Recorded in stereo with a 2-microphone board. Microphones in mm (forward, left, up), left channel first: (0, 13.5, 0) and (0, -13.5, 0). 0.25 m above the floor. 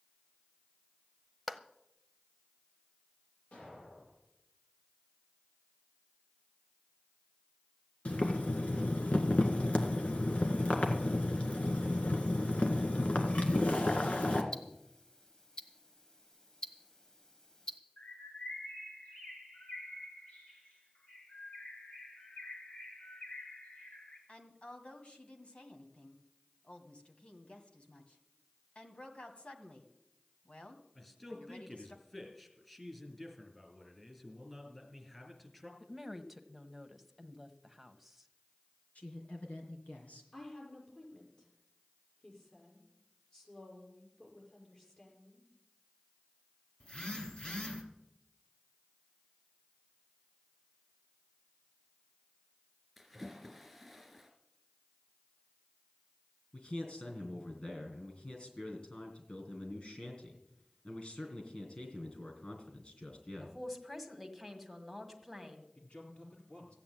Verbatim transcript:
And although she didn't say anything, old Mister King guessed as much, and broke out suddenly. Well, I are still you ready think to it is a start? fish, but she is indifferent about what it is and will not let me have it to try. But Mary took no notice and left the house. She had evidently guessed. I have an appointment, he said, slowly but with understanding. We can't send him over there, and we can't spare the time to build him a new shanty, and we certainly can't take him into our confidence just The yet. horse presently came to a large plain. He jumped up at once.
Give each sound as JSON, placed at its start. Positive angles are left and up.
{"t": 1.5, "sound": "a clap", "side_deg": 5, "distance_m": 0.8}
{"t": 3.5, "sound": "an explosion", "side_deg": 80, "distance_m": 9.5}
{"t": 8.1, "sound": "boiling", "side_deg": 50, "distance_m": 1.9}
{"t": 14.5, "sound": "ticking", "side_deg": 25, "distance_m": 1.2}
{"t": 18.0, "sound": "a bird", "side_deg": 60, "distance_m": 3.5}
{"t": 24.3, "sound": "a woman speaking", "side_deg": 45, "distance_m": 1.9}
{"t": 30.9, "sound": "a man speaking", "side_deg": 5, "distance_m": 3.5}
{"t": 35.8, "sound": "a woman speaking", "side_deg": -5, "distance_m": 1.1}
{"t": 39.0, "sound": "a woman speaking", "side_deg": 70, "distance_m": 3.5}
{"t": 40.3, "sound": "a woman speaking", "side_deg": 35, "distance_m": 6.0}
{"t": 46.8, "sound": "a phone buzzing", "side_deg": 45, "distance_m": 2.5}
{"t": 53.0, "sound": "a splash", "side_deg": 0, "distance_m": 3.0}
{"t": 56.5, "sound": "a man speaking", "side_deg": 45, "distance_m": 4.5}
{"t": 63.4, "sound": "a man speaking", "side_deg": 0, "distance_m": 2.0}
{"t": 65.8, "sound": "a man speaking", "side_deg": 55, "distance_m": 4.0}